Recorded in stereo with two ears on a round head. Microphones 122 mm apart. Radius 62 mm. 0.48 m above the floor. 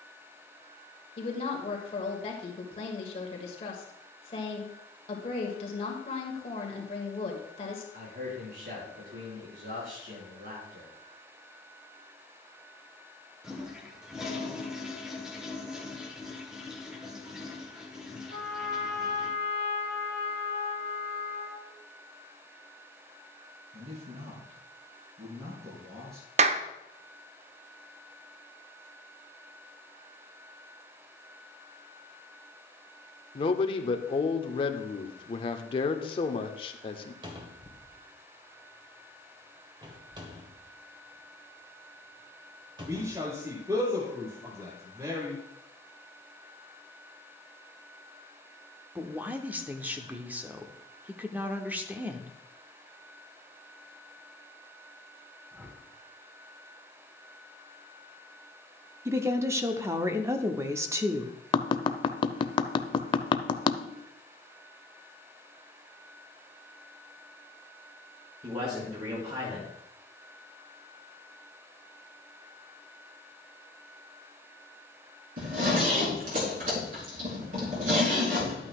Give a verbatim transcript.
He would not work for old Becky, who plainly showed her distrust, saying, "A brave does not grind corn and bring wood, that is—" I heard him shout between exhaustion and laughter. And if not, would not the laws... Nobody but old Redruth would have dared so much as he. We shall see further proof of that very... But why these things should be so, he could not understand. He began to show power in other ways, too. He wasn't the real pilot.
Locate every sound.
1.2 s a woman speaking: 40° left (ahead or behind), 2.5 m
7.9 s a man speaking: 65° right (ahead or behind), 5 m
13.4 s a toilet flushing: 5° right (ahead or behind), 1.6 m
18.3 s a trumpet: 75° right (ahead or behind), 3 m
23.7 s a man speaking: 50° right (ahead or behind), 3.5 m
26.4 s a clap: 45° right (ahead or behind), 0.7 m
33.4 s a man speaking: 35° left (ahead or behind), 0.9 m
37.2 s a cupboard door: 30° right (ahead or behind), 1.6 m
42.9 s a man speaking: 20° right (ahead or behind), 4.5 m
49.0 s a man speaking: 10° right (ahead or behind), 0.8 m
55.5 s a whoosh: 15° right (ahead or behind), 3 m
59.0 s a woman speaking: 20° right (ahead or behind), 0.7 m
61.5 s tapping: 35° left (ahead or behind), 0.6 m
68.4 s a man speaking: 35° right (ahead or behind), 4 m
75.4 s a zipper: 65° right (ahead or behind), 5.5 m